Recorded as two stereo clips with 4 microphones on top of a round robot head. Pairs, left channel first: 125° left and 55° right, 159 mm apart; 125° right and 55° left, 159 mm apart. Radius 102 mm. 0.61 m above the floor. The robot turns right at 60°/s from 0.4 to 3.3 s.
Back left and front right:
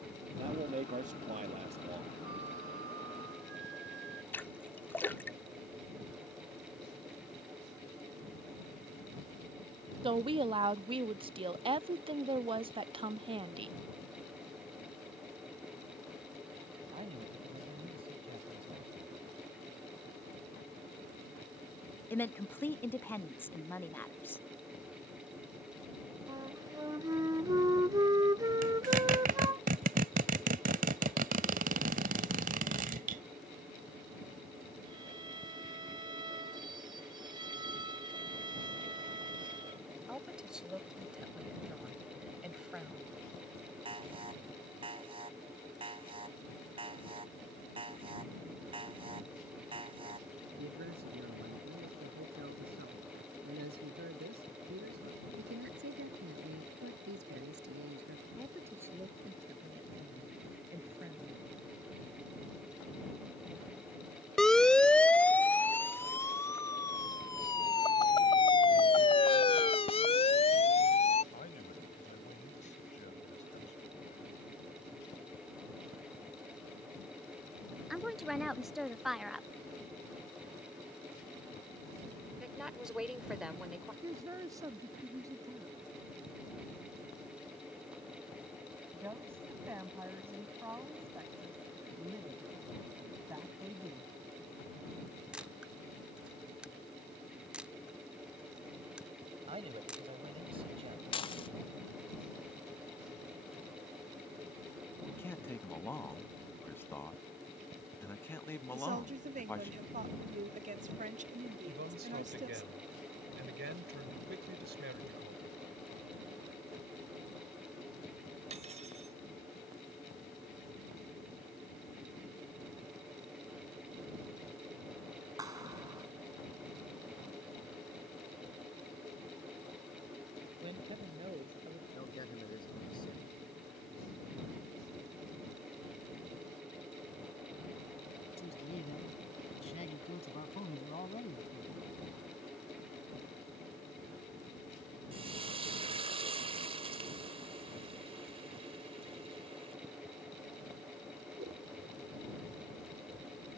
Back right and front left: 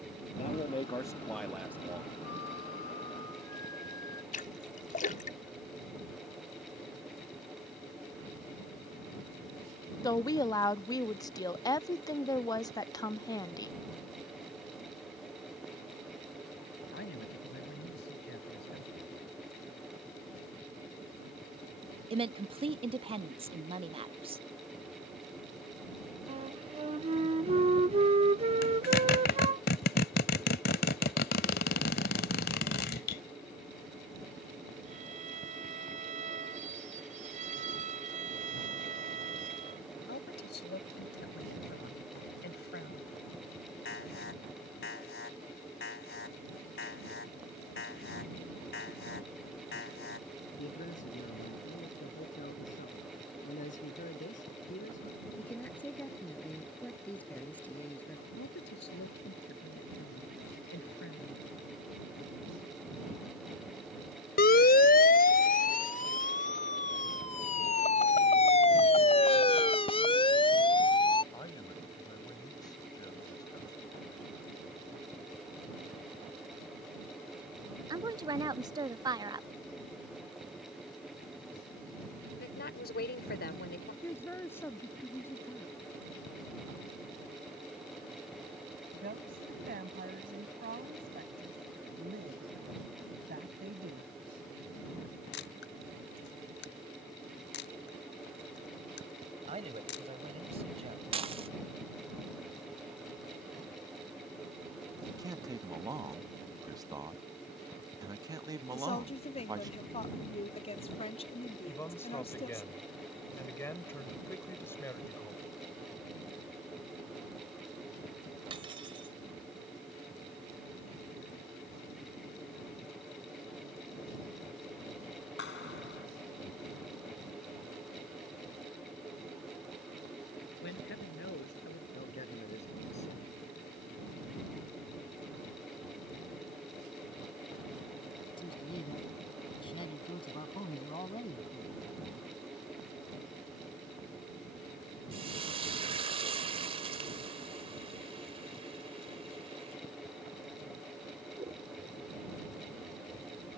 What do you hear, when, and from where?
0.4 s a man speaking: 100° right; by 2.1 s 5° left
2.2 s a flute: 120° right; by 4.2 s 55° right
4.3 s a splash: 160° right
10.0 s a woman speaking: 75° right
16.9 s a man speaking: 110° right
22.1 s a woman speaking: 60° left
26.3 s a flute: 10° left
28.6 s a zipper: 95° right
34.9 s a violin: 10° left
40.1 s a woman speaking: 140° right
43.9 s an alarm: 115° right
50.6 s a man speaking: 80° right
55.4 s a woman speaking: 45° right
58.4 s a woman speaking: 130° right
64.4 s a siren: 150° right; by 71.2 s 175° left
71.3 s a man speaking: 170° left
77.9 s a woman speaking: 30° left
82.4 s a woman speaking: 140° right
84.0 s a man speaking: 75° right
88.9 s a woman speaking: 20° left
95.3 s a camera shutter: 140° right
99.5 s a man speaking: straight ahead
101.1 s dishes clattering: 85° left
105.1 s a man speaking: 70° left
108.7 s a woman speaking: 80° right
111.7 s a man speaking: 50° right
118.5 s cutlery clinking: 5° right
125.4 s a clap: 125° right
130.6 s a man speaking: 115° right
131.9 s a man speaking: 175° right
138.4 s a man speaking: 175° left
145.1 s frying: straight ahead
151.4 s scissors: 10° right